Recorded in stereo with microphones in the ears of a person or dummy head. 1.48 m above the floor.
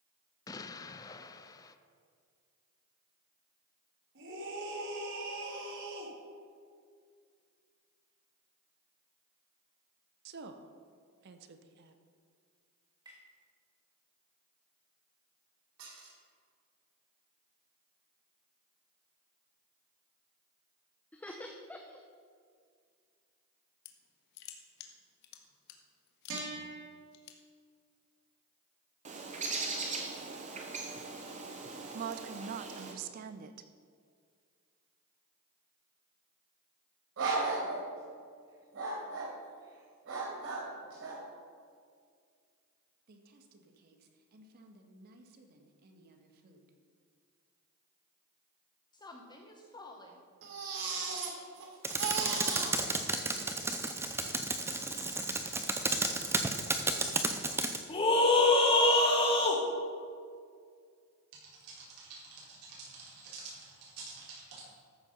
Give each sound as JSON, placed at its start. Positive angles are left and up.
{"t": 0.5, "sound": "an explosion", "side_deg": 20, "distance_m": 0.6}
{"t": 4.2, "sound": "a scream", "side_deg": -80, "distance_m": 3.5}
{"t": 10.2, "sound": "a woman speaking", "side_deg": -70, "distance_m": 1.2}
{"t": 13.1, "sound": "tapping", "side_deg": -20, "distance_m": 3.0}
{"t": 15.8, "sound": "dishes clattering", "side_deg": -70, "distance_m": 3.0}
{"t": 21.1, "sound": "laughter", "side_deg": 10, "distance_m": 0.7}
{"t": 23.9, "sound": "crushing", "side_deg": 60, "distance_m": 1.4}
{"t": 26.3, "sound": "a guitar", "side_deg": -80, "distance_m": 3.0}
{"t": 29.1, "sound": "a bird", "side_deg": -35, "distance_m": 1.1}
{"t": 31.9, "sound": "a woman speaking", "side_deg": -45, "distance_m": 0.6}
{"t": 37.2, "sound": "a dog barking", "side_deg": -65, "distance_m": 3.0}
{"t": 43.1, "sound": "a woman speaking", "side_deg": -60, "distance_m": 1.8}
{"t": 48.9, "sound": "a woman speaking", "side_deg": 25, "distance_m": 1.4}
{"t": 50.4, "sound": "a baby crying", "side_deg": -70, "distance_m": 2.0}
{"t": 51.8, "sound": "typing on a keyboard", "side_deg": -10, "distance_m": 0.6}
{"t": 57.9, "sound": "a scream", "side_deg": 35, "distance_m": 1.6}
{"t": 61.3, "sound": "typing on a keyboard", "side_deg": -65, "distance_m": 5.0}